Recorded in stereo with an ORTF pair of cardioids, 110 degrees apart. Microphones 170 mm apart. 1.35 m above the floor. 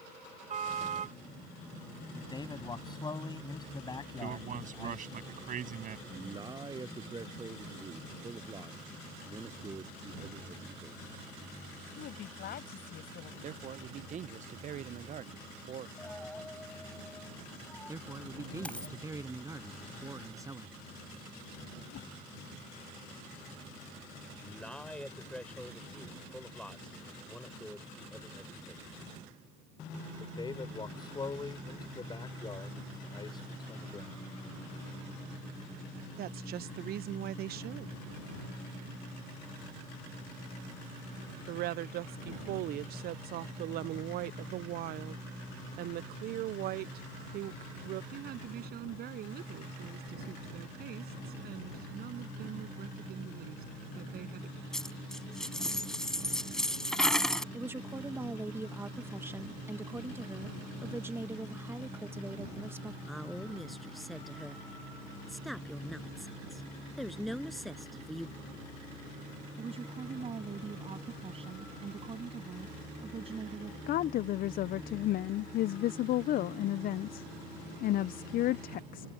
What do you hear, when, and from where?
0.5 s a car horn: 45° right
2.1 s a man speaking: 25° left
4.2 s a man speaking: 50° right
6.1 s a man speaking: 25° right
11.9 s a woman speaking: 65° left
13.4 s a man speaking: 45° right
16.0 s a dropped coin: 5° left
17.9 s a man speaking: 20° right
21.9 s a whoosh: 65° left
24.4 s a man speaking: 5° left
30.2 s a man speaking: 25° left
36.2 s a woman speaking: 65° right
41.5 s a woman speaking: 65° right
48.1 s a woman speaking: 65° right
54.7 s a dropped coin: 5° left
57.5 s a woman speaking: 15° right
63.0 s a woman speaking: straight ahead
69.6 s a woman speaking: 35° right
73.9 s a woman speaking: 60° left